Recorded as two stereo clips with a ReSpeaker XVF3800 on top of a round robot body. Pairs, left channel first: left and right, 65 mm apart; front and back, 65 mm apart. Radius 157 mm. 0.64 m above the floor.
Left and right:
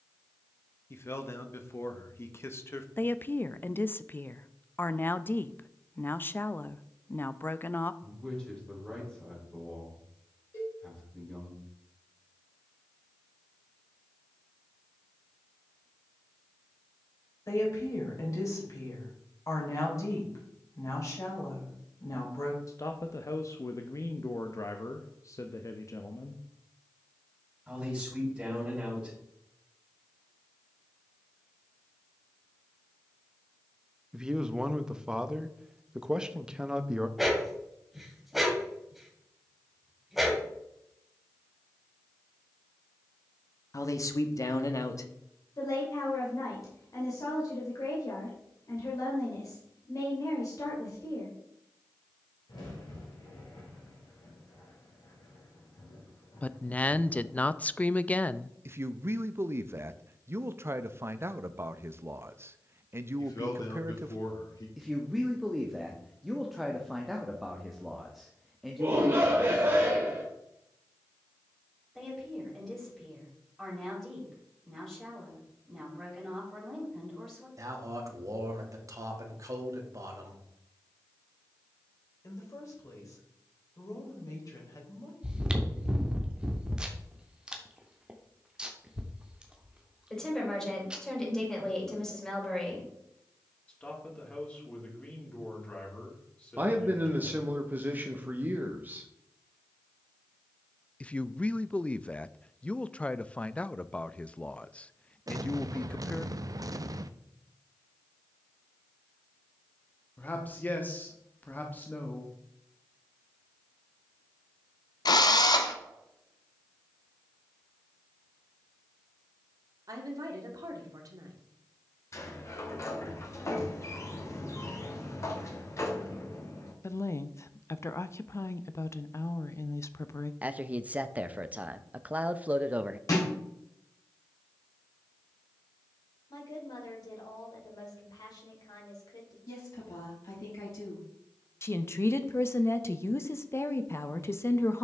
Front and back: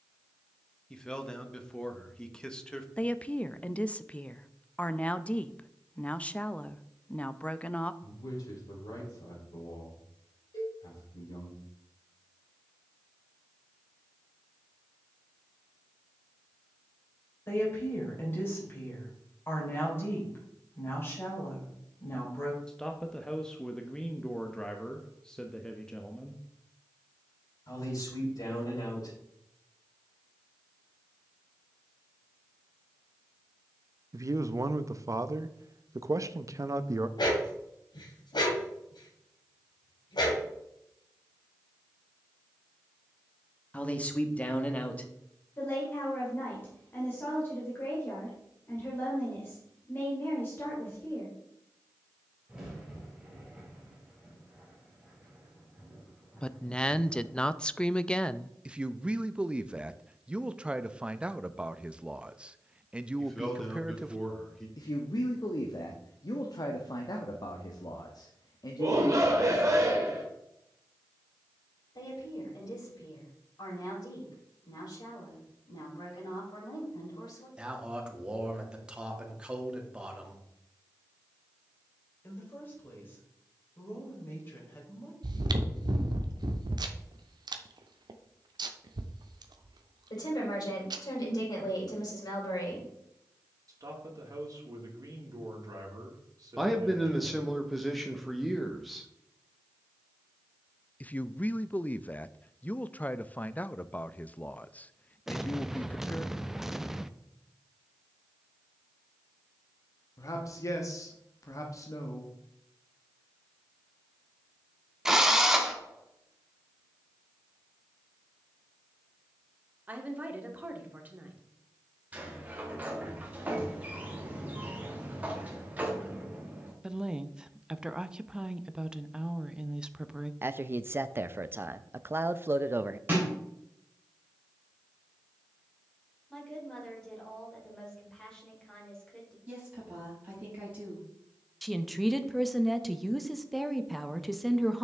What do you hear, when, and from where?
0.9 s a man speaking: 75° left, 1.2 m
3.0 s a woman speaking: 60° left, 0.6 m
8.0 s a man speaking: 10° left, 3.5 m
10.5 s a cowbell: 40° left, 3.5 m
17.5 s a woman speaking: 55° left, 4 m
22.7 s a man speaking: 80° left, 0.9 m
27.7 s a man speaking: 15° right, 4.5 m
34.1 s a man speaking: 165° right, 0.8 m
37.2 s a dog barking: 5° right, 1.8 m
43.7 s a man speaking: 70° left, 1.4 m
45.6 s a woman speaking: 60° left, 2.5 m
52.5 s a crack: 100° left, 3 m
56.4 s a woman speaking: 60° left, 0.6 m
58.6 s a man speaking: 110° right, 0.6 m
63.2 s a man speaking: 90° left, 2.5 m
64.8 s a man speaking: straight ahead, 1.2 m
68.8 s a shout: 140° right, 2 m
72.0 s a woman speaking: 5° left, 4 m
77.6 s a man speaking: 105° right, 2 m
82.2 s a woman speaking: 60° left, 4 m
85.2 s chewing: 165° right, 0.7 m
90.1 s a woman speaking: 10° left, 4 m
93.7 s a man speaking: 155° left, 2 m
96.6 s a man speaking: 90° right, 1.2 m
101.0 s a man speaking: 40° left, 0.5 m
105.3 s an explosion: 95° right, 0.6 m
110.2 s a man speaking: 30° left, 1.2 m
115.0 s a drill: 100° left, 0.8 m
119.9 s a woman speaking: 115° right, 1.7 m
122.1 s a sliding door: 120° left, 1.8 m
126.8 s a woman speaking: 110° left, 0.6 m
130.4 s a man speaking: 145° right, 0.7 m
133.1 s a snare drum: 120° left, 3 m
136.3 s a woman speaking: 80° left, 3 m
139.5 s a woman speaking: 115° left, 5.5 m
141.6 s a woman speaking: 90° left, 0.9 m